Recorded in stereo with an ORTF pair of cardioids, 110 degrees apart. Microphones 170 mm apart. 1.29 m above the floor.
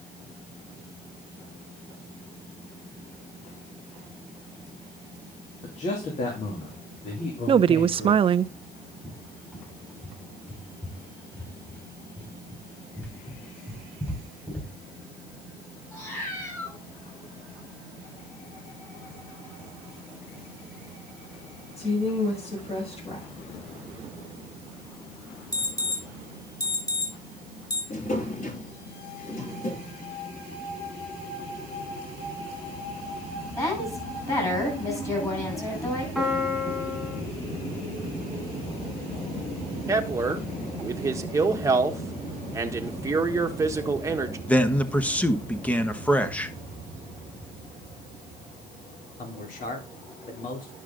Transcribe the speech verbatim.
But just at that moment, the heat Nobody was smiling. Teething with suppressed wrath. That is better, Miss Dearborn answered, though I... Kepler, with his ill health and inferior physical energy... Then the pursuit began afresh. Some were sharp, but most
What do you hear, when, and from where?
5.6 s a man speaking: 40° left, 2.5 m; by 8.2 s 55° left, 4 m
7.5 s a woman speaking: 35° right, 0.5 m
9.0 s a cupboard door: 10° left, 4.5 m
15.9 s a cat meowing: 15° left, 8 m
21.8 s a woman speaking: 35° left, 6.5 m
25.5 s an alarm: 20° left, 5 m
27.9 s a drawer: 40° left, 9.5 m
33.6 s a woman speaking: 15° left, 8.5 m
36.1 s a piano: straight ahead, 4 m
39.9 s a man speaking: 20° right, 1.4 m
44.5 s a man speaking: 5° left, 1.2 m
49.2 s a man speaking: 55° left, 3.5 m